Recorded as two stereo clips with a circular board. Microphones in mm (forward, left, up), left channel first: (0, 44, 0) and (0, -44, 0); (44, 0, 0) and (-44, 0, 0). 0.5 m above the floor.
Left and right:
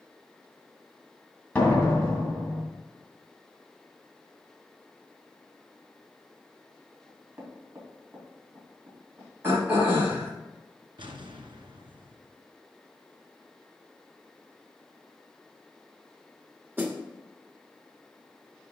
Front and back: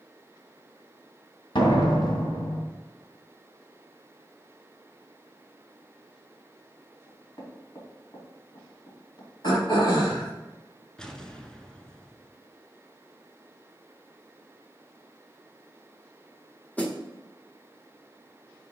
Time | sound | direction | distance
1.6 | a door slam | 15° left | 2.5 m
7.1 | knocking | 25° right | 3 m
9.4 | throat clearing | 25° right | 3 m
11.0 | an explosion | 80° right | 0.9 m
16.8 | a snare drum | 55° right | 1.1 m